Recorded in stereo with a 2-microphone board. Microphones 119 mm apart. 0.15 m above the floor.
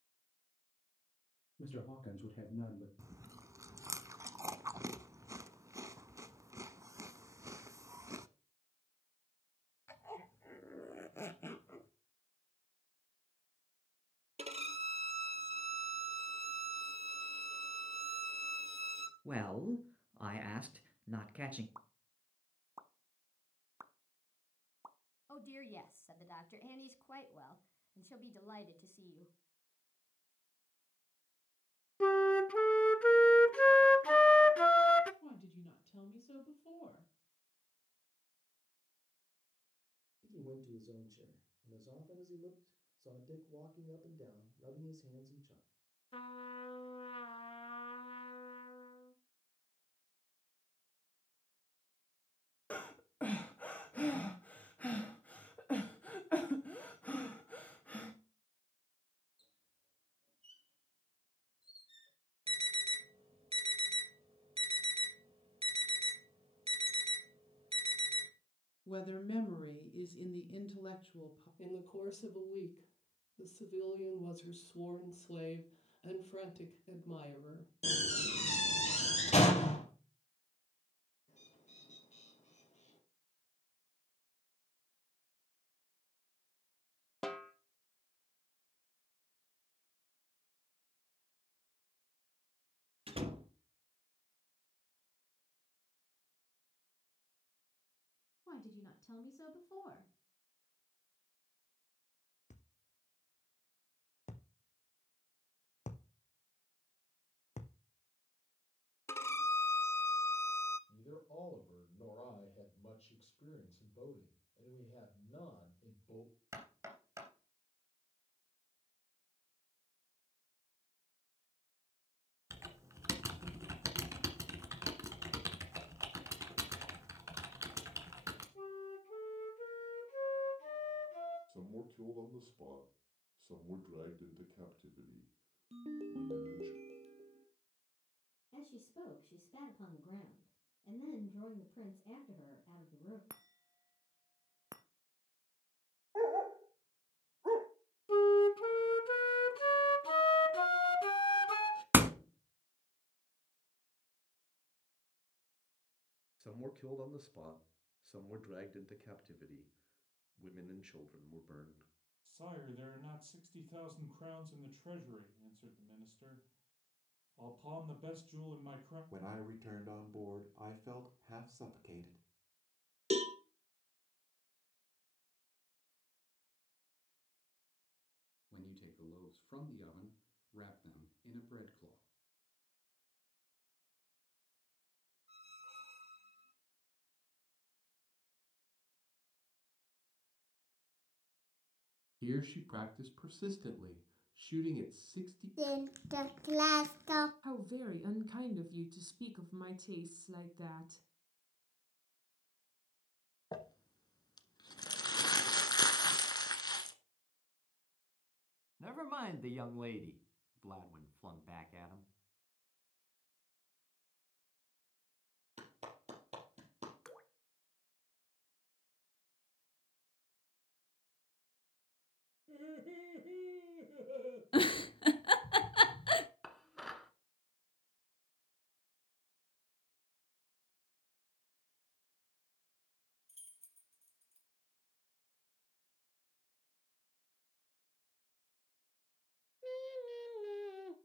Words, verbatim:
Mister Hawkins would have none but... Well, I asked, not catching. Oh dear, yes, said the doctor. Annie's quite well, and she'll be delighted to see you. Why did you not tell me so before? He went to his own chair, and as often as he looked, saw Dick walking up and down, rubbing his hands and chuckling. Whether memory is in the intellectual... In the course of a week, the civilian was her sworn slave and frantic admirer. Why did you not tell me so before? Neither Oliver nor I had much experience in boating, and we had none in boat. Some were killed on the spot, some were dragged into captivity. As she spoke, she spat upon the ground, and then, drawing the prince after her out of the room. Some were killed on the spot, some were dragged into captivity. Women and children were burned. Sire, there are not sixty thousand crowns in the treasury, answered the minister. I'll pawn the best jewel in my crown. When I returned on board, I felt half suffocated. When you take the loaves from the oven, wrap them in a bread cloth. Here she practiced persistently, shooting at sixty... In the glass cup. How very unkind of you to speak of my tastes like that. Never mind the young lady, Gladwin flung back at him.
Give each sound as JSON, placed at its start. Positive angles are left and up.
{"t": 1.6, "sound": "a man speaking", "side_deg": 75, "distance_m": 4.0}
{"t": 3.0, "sound": "chewing", "side_deg": -25, "distance_m": 0.6}
{"t": 9.9, "sound": "a zipper", "side_deg": 20, "distance_m": 0.9}
{"t": 14.4, "sound": "a violin", "side_deg": -65, "distance_m": 1.1}
{"t": 19.2, "sound": "a man speaking", "side_deg": -10, "distance_m": 2.0}
{"t": 21.8, "sound": "a pop", "side_deg": -25, "distance_m": 0.7}
{"t": 25.3, "sound": "a woman speaking", "side_deg": 20, "distance_m": 1.2}
{"t": 32.0, "sound": "a flute", "side_deg": 10, "distance_m": 0.5}
{"t": 35.2, "sound": "a woman speaking", "side_deg": 60, "distance_m": 4.5}
{"t": 40.2, "sound": "a man speaking", "side_deg": -30, "distance_m": 4.0}
{"t": 46.1, "sound": "a trumpet", "side_deg": 50, "distance_m": 1.0}
{"t": 52.7, "sound": "breathing", "side_deg": 15, "distance_m": 1.9}
{"t": 59.4, "sound": "a squeak", "side_deg": -55, "distance_m": 2.5}
{"t": 62.5, "sound": "an alarm", "side_deg": -55, "distance_m": 5.5}
{"t": 68.9, "sound": "a woman speaking", "side_deg": 50, "distance_m": 2.5}
{"t": 71.6, "sound": "a woman speaking", "side_deg": 70, "distance_m": 4.0}
{"t": 77.8, "sound": "a door slam", "side_deg": 70, "distance_m": 3.5}
{"t": 81.3, "sound": "a bird", "side_deg": 80, "distance_m": 4.0}
{"t": 87.2, "sound": "a snare drum", "side_deg": 0, "distance_m": 1.2}
{"t": 93.1, "sound": "a door slam", "side_deg": -55, "distance_m": 1.9}
{"t": 98.5, "sound": "a woman speaking", "side_deg": 30, "distance_m": 1.7}
{"t": 102.5, "sound": "a thud", "side_deg": 85, "distance_m": 1.0}
{"t": 109.1, "sound": "a violin", "side_deg": 25, "distance_m": 0.9}
{"t": 110.9, "sound": "a man speaking", "side_deg": 60, "distance_m": 6.0}
{"t": 116.5, "sound": "knocking", "side_deg": -25, "distance_m": 3.5}
{"t": 122.5, "sound": "typing on a keyboard", "side_deg": -25, "distance_m": 1.6}
{"t": 128.6, "sound": "a flute", "side_deg": 85, "distance_m": 3.5}
{"t": 131.5, "sound": "a man speaking", "side_deg": -45, "distance_m": 4.0}
{"t": 135.7, "sound": "a ringtone", "side_deg": -65, "distance_m": 1.5}
{"t": 138.5, "sound": "a woman speaking", "side_deg": 45, "distance_m": 4.5}
{"t": 143.3, "sound": "a chime", "side_deg": -30, "distance_m": 0.6}
{"t": 146.2, "sound": "a dog barking", "side_deg": -35, "distance_m": 1.0}
{"t": 148.1, "sound": "a flute", "side_deg": 45, "distance_m": 0.8}
{"t": 151.9, "sound": "a door slam", "side_deg": -15, "distance_m": 1.0}
{"t": 156.4, "sound": "a man speaking", "side_deg": -5, "distance_m": 2.5}
{"t": 162.2, "sound": "a man speaking", "side_deg": -50, "distance_m": 4.5}
{"t": 169.1, "sound": "a man speaking", "side_deg": -30, "distance_m": 3.5}
{"t": 173.1, "sound": "a cowbell", "side_deg": -60, "distance_m": 1.5}
{"t": 178.5, "sound": "a man speaking", "side_deg": 50, "distance_m": 3.0}
{"t": 185.3, "sound": "a squeak", "side_deg": -60, "distance_m": 1.2}
{"t": 192.2, "sound": "a man speaking", "side_deg": -40, "distance_m": 1.9}
{"t": 195.6, "sound": "singing", "side_deg": -20, "distance_m": 1.0}
{"t": 197.4, "sound": "a woman speaking", "side_deg": -40, "distance_m": 1.3}
{"t": 203.5, "sound": "crumpling", "side_deg": 35, "distance_m": 1.0}
{"t": 208.8, "sound": "a man speaking", "side_deg": -15, "distance_m": 1.4}
{"t": 215.6, "sound": "a clap", "side_deg": -70, "distance_m": 4.0}
{"t": 217.1, "sound": "dripping", "side_deg": 5, "distance_m": 1.0}
{"t": 222.5, "sound": "laughter", "side_deg": -70, "distance_m": 4.0}
{"t": 224.5, "sound": "a giggle", "side_deg": 45, "distance_m": 0.6}
{"t": 226.4, "sound": "dishes clattering", "side_deg": 0, "distance_m": 1.2}
{"t": 233.3, "sound": "keys jangling", "side_deg": -65, "distance_m": 3.0}
{"t": 239.6, "sound": "singing", "side_deg": 0, "distance_m": 1.4}